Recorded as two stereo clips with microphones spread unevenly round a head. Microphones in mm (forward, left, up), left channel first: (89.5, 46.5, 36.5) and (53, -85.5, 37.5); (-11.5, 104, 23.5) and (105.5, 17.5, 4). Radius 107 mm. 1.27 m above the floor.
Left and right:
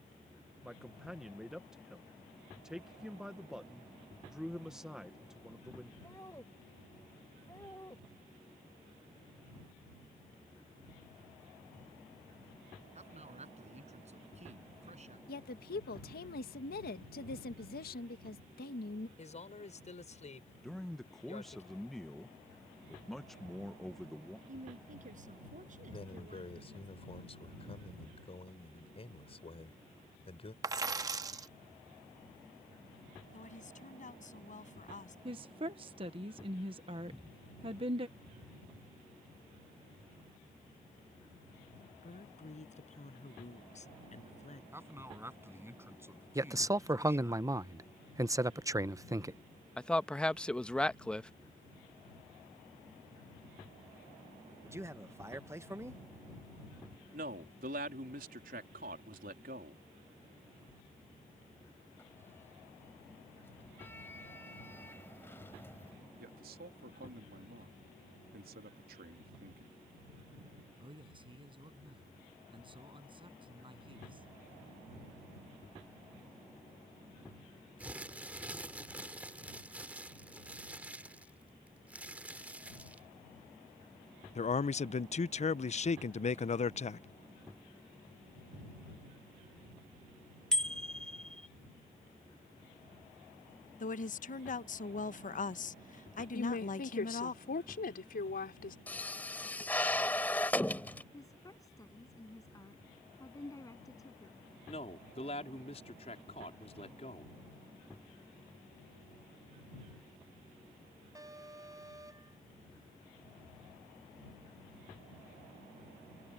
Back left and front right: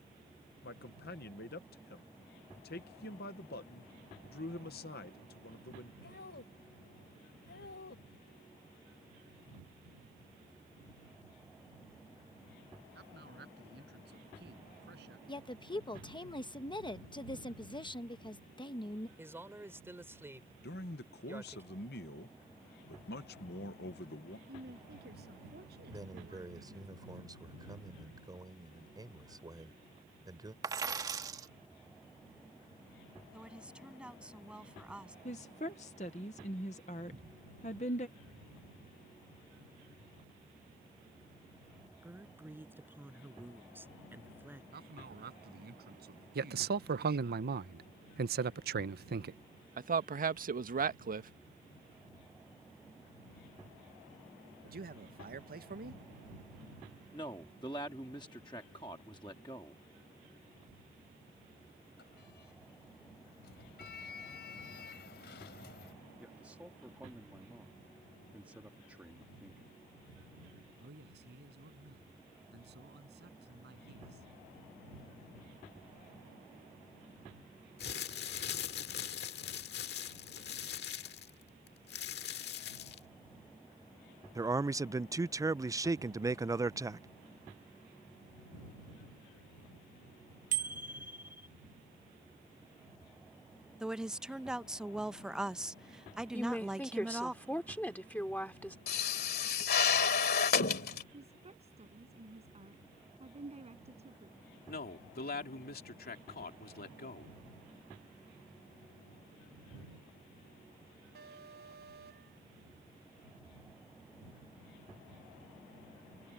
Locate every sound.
0.6 s a man speaking: 165° left
6.0 s a woman speaking: 150° left
12.9 s a man speaking: 70° right
15.3 s a woman speaking: 85° left
19.2 s a man speaking: 40° left
20.6 s a man speaking: 160° left
24.5 s a woman speaking: 80° right
25.9 s a man speaking: 30° left
30.6 s a dropped coin: 90° right
33.3 s a woman speaking: 45° left
35.2 s a woman speaking: 160° right
37.1 s breathing: 15° right
41.9 s a woman speaking: 40° left
44.7 s a man speaking: 35° right
46.4 s a man speaking: 40° right
49.8 s a man speaking: 10° right
54.6 s a man speaking: 35° right
57.1 s a man speaking: 145° right
60.7 s a sliding door: 155° left
66.2 s a man speaking: 120° right
70.8 s a man speaking: 55° right
77.8 s crumpling: 170° left
84.3 s a man speaking: 35° left
90.5 s a bicycle bell: 10° right
93.8 s a woman speaking: 50° left
96.3 s a woman speaking: 65° left
98.9 s a pop: 155° left
101.1 s a woman speaking: 10° left
104.7 s a man speaking: 130° left
111.2 s an alarm: 40° right